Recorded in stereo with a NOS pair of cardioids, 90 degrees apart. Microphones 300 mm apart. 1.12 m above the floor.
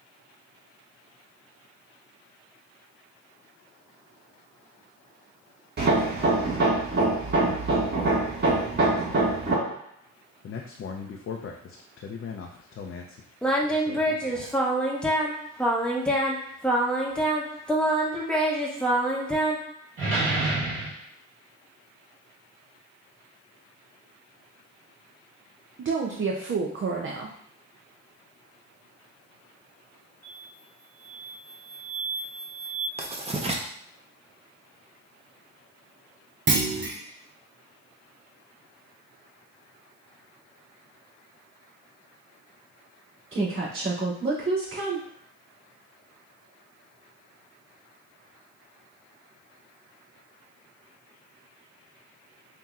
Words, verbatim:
The next morning before breakfast, Teddy ran off to tell Nancy. London Bridge is falling down, falling down, falling down. The London Bridge is falling down. Don't be a fool, Coronel. King Hot chuckled, "Look who's come."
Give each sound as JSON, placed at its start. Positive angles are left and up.
{"t": 5.8, "sound": "hammering", "azimuth_deg": -35, "distance_m": 1.6}
{"t": 10.4, "sound": "a man speaking", "azimuth_deg": 45, "distance_m": 0.6}
{"t": 13.4, "sound": "singing", "azimuth_deg": 5, "distance_m": 1.0}
{"t": 20.0, "sound": "a door slam", "azimuth_deg": -40, "distance_m": 2.0}
{"t": 25.8, "sound": "a woman speaking", "azimuth_deg": -40, "distance_m": 0.7}
{"t": 30.2, "sound": "an explosion", "azimuth_deg": 5, "distance_m": 0.9}
{"t": 33.0, "sound": "writing", "azimuth_deg": -20, "distance_m": 0.8}
{"t": 36.5, "sound": "a clunk", "azimuth_deg": -40, "distance_m": 1.0}
{"t": 43.3, "sound": "a woman speaking", "azimuth_deg": -45, "distance_m": 2.5}